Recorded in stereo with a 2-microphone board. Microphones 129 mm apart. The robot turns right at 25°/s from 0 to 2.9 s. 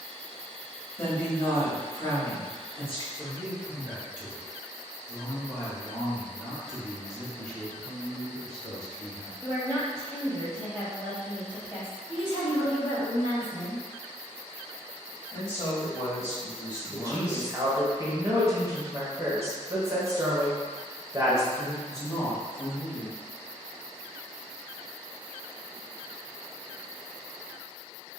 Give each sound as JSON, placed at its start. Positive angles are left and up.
{"t": 1.0, "sound": "a woman speaking", "azimuth_deg": 25, "distance_m": 1.2}
{"t": 3.1, "sound": "a man speaking", "side_deg": -5, "distance_m": 0.8}
{"t": 7.4, "sound": "a man speaking", "side_deg": 5, "distance_m": 1.0}
{"t": 9.4, "sound": "a woman speaking", "side_deg": 20, "distance_m": 1.3}
{"t": 12.1, "sound": "a woman speaking", "side_deg": 40, "distance_m": 1.6}
{"t": 15.3, "sound": "a man speaking", "side_deg": 30, "distance_m": 1.7}
{"t": 16.9, "sound": "a man speaking", "side_deg": -25, "distance_m": 0.8}
{"t": 21.6, "sound": "a man speaking", "side_deg": 30, "distance_m": 1.1}